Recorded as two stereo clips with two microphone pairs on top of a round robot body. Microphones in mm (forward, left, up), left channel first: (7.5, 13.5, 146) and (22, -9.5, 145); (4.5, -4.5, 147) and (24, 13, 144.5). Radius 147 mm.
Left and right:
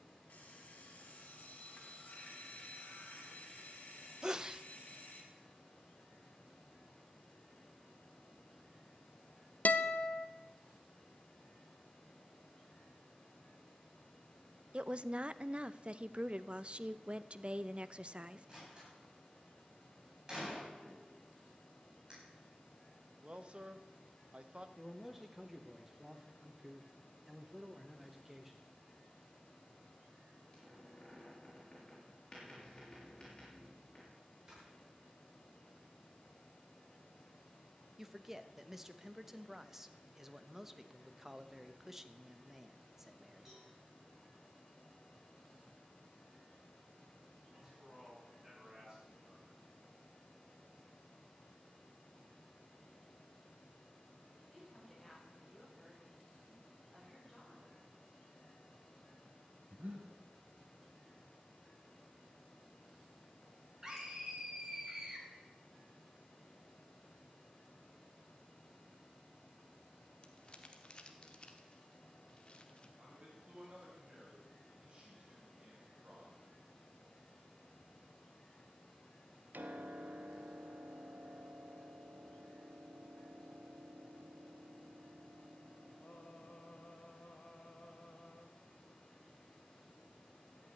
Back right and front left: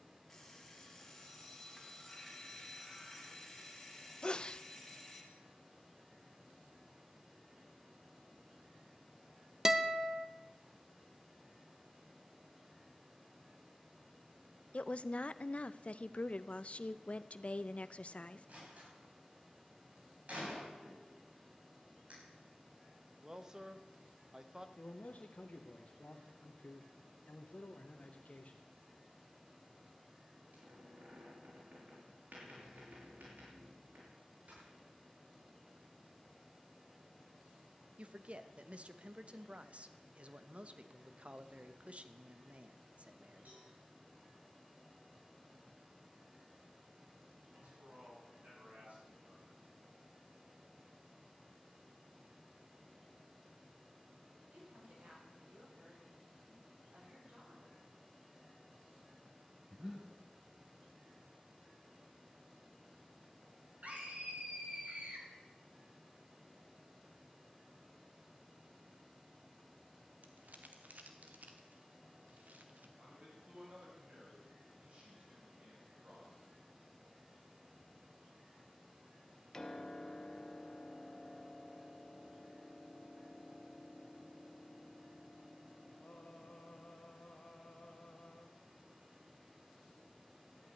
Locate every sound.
0.3 s an alarm clock: 145° left, 2 m
4.2 s a sneeze: 95° right, 0.6 m
9.7 s a guitar: 110° left, 0.8 m
14.7 s a woman speaking: 100° right, 0.7 m
18.5 s a door slam: 10° left, 9 m
23.2 s a man speaking: 15° right, 1.4 m
24.8 s a man speaking: 130° right, 1.3 m
30.5 s a squeak: 55° left, 6.5 m
34.5 s snoring: 10° left, 9 m
38.0 s a man speaking: 20° left, 1.2 m
43.5 s a cowbell: 25° left, 7.5 m
47.5 s a man speaking: 15° left, 9 m
54.5 s a woman speaking: 40° left, 6 m
59.7 s breathing: 25° right, 2 m
63.8 s a scream: 15° left, 4.5 m
70.2 s crumpling: 70° left, 1.1 m
73.0 s a man speaking: straight ahead, 6 m
79.5 s a piano: 65° right, 0.9 m
86.0 s singing: 170° left, 1.4 m